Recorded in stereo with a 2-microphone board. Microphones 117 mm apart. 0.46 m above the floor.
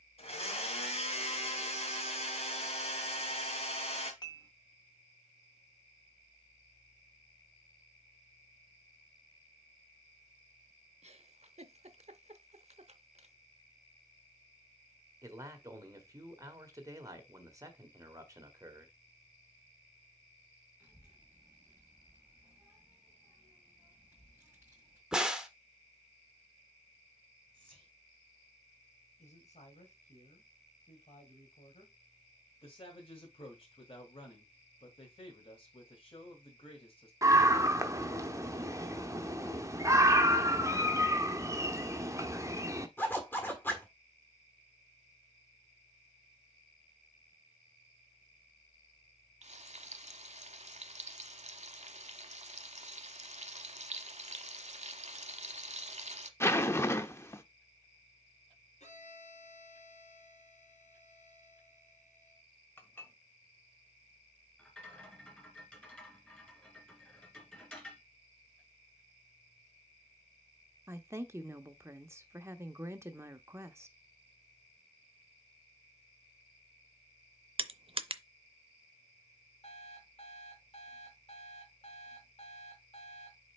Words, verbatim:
It lacked only a few hours to daylight when the second interruption occurred. Isn't Cyrus here? Replied the reporter. The savages approached without running, but they favored us with a show of the greatest I thank you, noble prince, for having granted my request.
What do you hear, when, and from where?
0.2 s a blender: 55° left (ahead or behind), 2.5 m
4.2 s dishes clattering: 30° left (ahead or behind), 1.9 m
11.0 s a giggle: 60° right (ahead or behind), 0.7 m
15.2 s a man speaking: 25° right (ahead or behind), 1.5 m
20.8 s a child speaking: 20° right (ahead or behind), 1.7 m
25.1 s a crack: 5° right (ahead or behind), 0.9 m
27.5 s whispering: 5° left (ahead or behind), 1.5 m
29.2 s a man speaking: 70° left (ahead or behind), 2.5 m
32.6 s a man speaking: 50° left (ahead or behind), 1.9 m
37.2 s a scream: 25° right (ahead or behind), 0.9 m
43.0 s a zipper: 15° left (ahead or behind), 1.6 m
49.4 s frying: 65° right (ahead or behind), 0.7 m
56.4 s a zipper: 20° left (ahead or behind), 0.6 m
58.8 s a violin: 75° left (ahead or behind), 3 m
62.8 s dishes clattering: 15° left (ahead or behind), 1.5 m
64.6 s a rattle: 5° left (ahead or behind), 1.4 m
70.9 s a woman speaking: 20° right (ahead or behind), 0.7 m
77.6 s crushing: 50° right (ahead or behind), 0.6 m
79.6 s an alarm clock: 60° left (ahead or behind), 1.3 m